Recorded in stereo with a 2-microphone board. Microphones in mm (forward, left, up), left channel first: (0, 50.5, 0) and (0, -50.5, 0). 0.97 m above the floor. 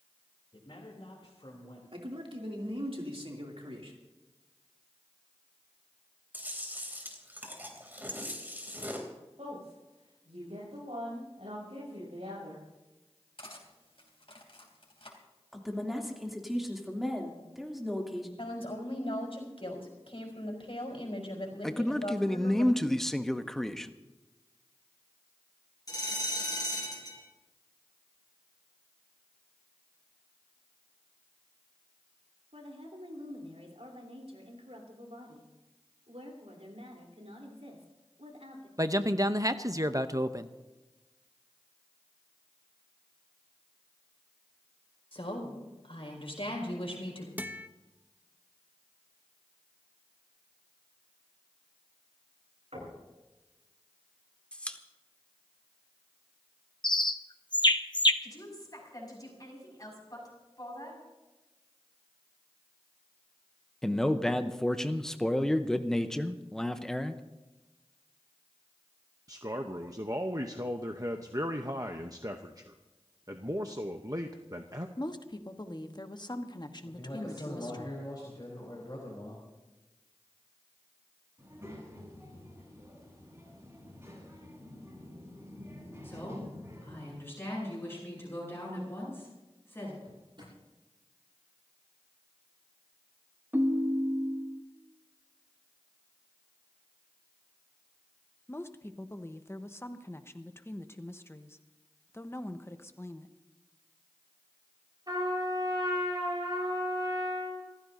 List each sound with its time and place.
0.5 s a man speaking: 55° left (ahead or behind), 3 m
1.9 s a man speaking: 60° right (ahead or behind), 2.5 m
6.3 s chewing: 20° right (ahead or behind), 3 m
9.4 s a woman speaking: 85° right, 7 m
13.4 s cutlery clinking: 60° left (ahead or behind), 3.5 m
15.5 s a woman speaking: centre (ahead or behind), 2.5 m
18.4 s a woman speaking: 60° left (ahead or behind), 4.5 m
21.6 s a man speaking: 5° left (ahead or behind), 0.9 m
25.9 s a bell: 35° left (ahead or behind), 4.5 m
32.5 s a woman speaking: 70° right (ahead or behind), 3.5 m
38.8 s a man speaking: 35° right (ahead or behind), 0.7 m
45.1 s a woman speaking: 65° left (ahead or behind), 5 m
47.4 s a guitar: 15° right (ahead or behind), 0.7 m
52.7 s knocking: 85° right, 9.5 m
54.5 s a pop: 10° left (ahead or behind), 1.0 m
56.8 s a bird: 45° left (ahead or behind), 0.8 m
58.2 s a woman speaking: 35° left (ahead or behind), 6 m
63.8 s a man speaking: 5° left (ahead or behind), 0.7 m
69.3 s a man speaking: 35° right (ahead or behind), 0.8 m
75.0 s a woman speaking: 45° left (ahead or behind), 1.2 m
76.9 s a man speaking: 40° left (ahead or behind), 4 m
81.4 s a child speaking: 25° right (ahead or behind), 8.5 m
86.0 s a woman speaking: 25° left (ahead or behind), 10 m
90.0 s a drawer: 50° right (ahead or behind), 8 m
93.5 s a ringtone: 15° right (ahead or behind), 0.8 m
98.5 s a woman speaking: 25° left (ahead or behind), 1.0 m
105.1 s a trumpet: 40° right (ahead or behind), 5 m